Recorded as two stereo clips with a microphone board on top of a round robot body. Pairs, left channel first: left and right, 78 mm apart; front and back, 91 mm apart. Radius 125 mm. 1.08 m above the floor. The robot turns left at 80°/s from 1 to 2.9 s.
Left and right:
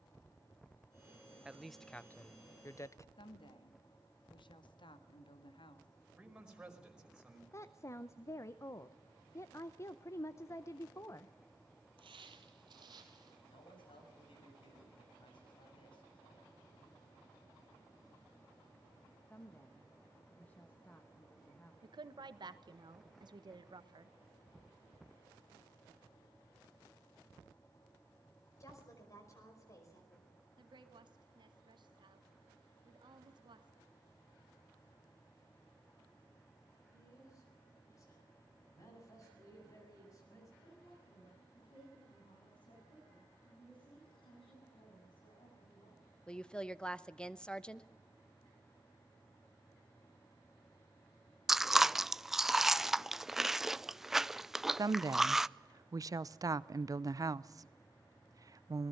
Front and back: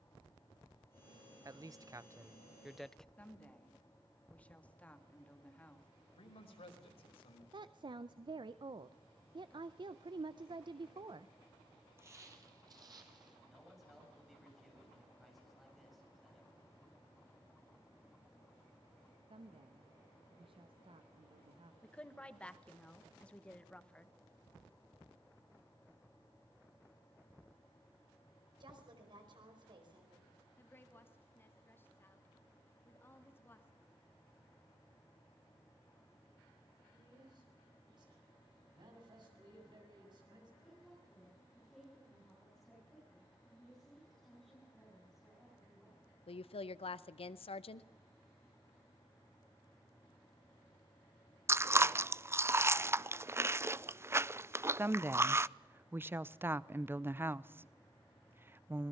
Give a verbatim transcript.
At least, Captain, your dead... Someday, we shall stop and build a house. Three months residence in some... That sounds very old. Yet I feel pretty much as I did before. No one's help will be repaid in the kinds of travels. Someday, we shall stop and build a house. We couldn't ride back, you know, as we did at Rufford. Just look at that child's face, Edward. The brave was looking at the precious house with all its wonders. Manifestly a very expensive. Will you fill your glass again, Sergeant? Someday, we shall stop and build a house. When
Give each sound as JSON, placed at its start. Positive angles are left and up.
{"t": 1.4, "sound": "a man speaking", "azimuth_deg": -160, "distance_m": 0.7}
{"t": 3.2, "sound": "a woman speaking", "azimuth_deg": 75, "distance_m": 1.9}
{"t": 6.2, "sound": "a man speaking", "azimuth_deg": -10, "distance_m": 5.0}
{"t": 7.5, "sound": "a woman speaking", "azimuth_deg": 145, "distance_m": 0.6}
{"t": 12.0, "sound": "footsteps", "azimuth_deg": -115, "distance_m": 1.3}
{"t": 13.5, "sound": "a man speaking", "azimuth_deg": 90, "distance_m": 7.5}
{"t": 19.3, "sound": "a woman speaking", "azimuth_deg": 160, "distance_m": 1.3}
{"t": 21.8, "sound": "a woman speaking", "azimuth_deg": -75, "distance_m": 1.5}
{"t": 28.6, "sound": "a woman speaking", "azimuth_deg": 140, "distance_m": 5.0}
{"t": 30.6, "sound": "a woman speaking", "azimuth_deg": -65, "distance_m": 1.9}
{"t": 36.9, "sound": "a man speaking", "azimuth_deg": 140, "distance_m": 7.5}
{"t": 40.6, "sound": "a woman speaking", "azimuth_deg": 85, "distance_m": 8.0}
{"t": 46.3, "sound": "a woman speaking", "azimuth_deg": 10, "distance_m": 0.8}
{"t": 51.5, "sound": "chewing", "azimuth_deg": -170, "distance_m": 0.5}
{"t": 54.8, "sound": "a woman speaking", "azimuth_deg": -120, "distance_m": 0.8}